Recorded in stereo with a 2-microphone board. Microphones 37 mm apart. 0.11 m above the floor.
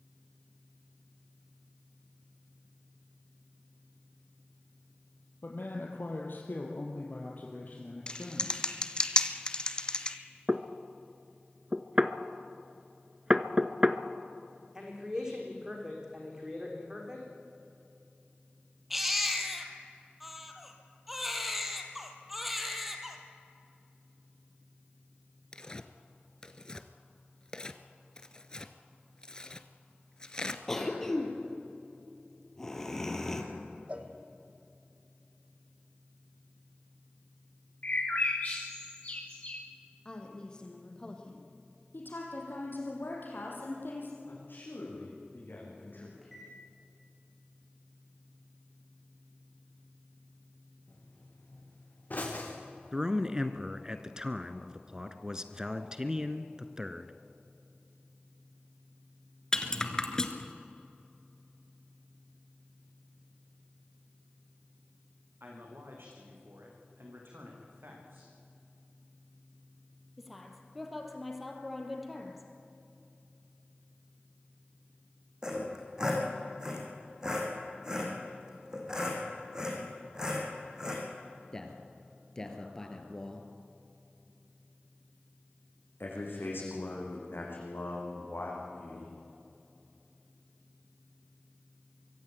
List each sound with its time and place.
5.4 s a man speaking: 65° left (ahead or behind), 3 m; by 8.6 s 35° left (ahead or behind), 3.5 m
8.1 s typing on a keyboard: 25° left (ahead or behind), 1.1 m
10.5 s knocking: 20° right (ahead or behind), 0.8 m
14.8 s a man speaking: 20° right (ahead or behind), 6 m
18.9 s a baby crying: 5° right (ahead or behind), 2 m
25.5 s tearing paper: 25° left (ahead or behind), 1.0 m
30.7 s a cough: 10° left (ahead or behind), 3.5 m
33.9 s a cowbell: 35° right (ahead or behind), 1.9 m
37.8 s a bird: 40° left (ahead or behind), 4 m
40.0 s a woman speaking: 25° left (ahead or behind), 4 m
41.9 s a woman speaking: 65° left (ahead or behind), 4.5 m
44.3 s a man speaking: 65° left (ahead or behind), 6.5 m
46.2 s a microwave: centre (ahead or behind), 7 m
50.9 s a pop: 50° left (ahead or behind), 5 m
52.9 s a man speaking: 20° right (ahead or behind), 1.1 m
59.5 s a rattle: 20° left (ahead or behind), 1.4 m
65.4 s a man speaking: 80° right, 7 m
70.2 s a woman speaking: centre (ahead or behind), 3.5 m
75.4 s sawing: 20° right (ahead or behind), 4.5 m
81.5 s a man speaking: 15° left (ahead or behind), 2.5 m
86.0 s a man speaking: 75° left (ahead or behind), 7.5 m